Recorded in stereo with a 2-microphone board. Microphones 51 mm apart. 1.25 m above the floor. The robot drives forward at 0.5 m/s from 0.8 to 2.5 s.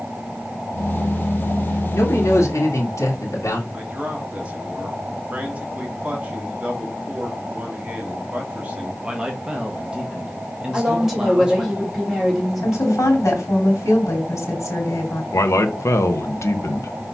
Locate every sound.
1.9 s a man speaking: 85° left, 2 m; by 3.6 s 80° left, 2 m
3.7 s a man speaking: 30° right (ahead or behind), 2 m
9.0 s a man speaking: 20° right (ahead or behind), 1.1 m
10.7 s a woman speaking: 10° right (ahead or behind), 4 m
12.6 s a woman speaking: 75° left (ahead or behind), 3 m
15.3 s a man speaking: 70° left (ahead or behind), 1.1 m